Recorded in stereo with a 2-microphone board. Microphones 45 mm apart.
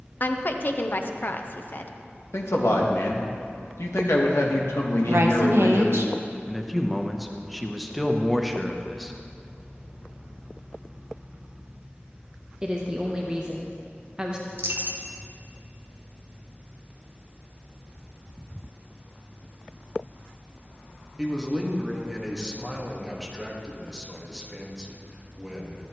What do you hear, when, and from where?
0.2 s a woman speaking: 45° left (ahead or behind), 0.7 m
2.3 s a man speaking: 85° left, 1.4 m
5.1 s a woman speaking: 70° right (ahead or behind), 1.0 m
6.5 s a man speaking: 5° right (ahead or behind), 0.8 m
12.6 s a woman speaking: 20° right (ahead or behind), 0.9 m
14.5 s a dropped coin: 50° right (ahead or behind), 0.9 m
21.2 s a man speaking: 10° right (ahead or behind), 1.5 m